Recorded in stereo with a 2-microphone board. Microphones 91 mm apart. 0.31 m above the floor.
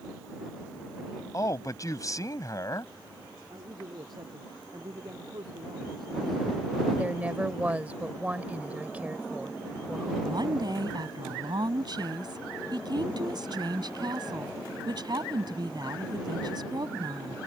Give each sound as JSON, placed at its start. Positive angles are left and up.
{"t": 1.3, "sound": "a man speaking", "side_deg": 40}
{"t": 3.5, "sound": "a man speaking", "side_deg": -55}
{"t": 7.0, "sound": "a woman speaking", "side_deg": -15}
{"t": 10.2, "sound": "a woman speaking", "side_deg": -55}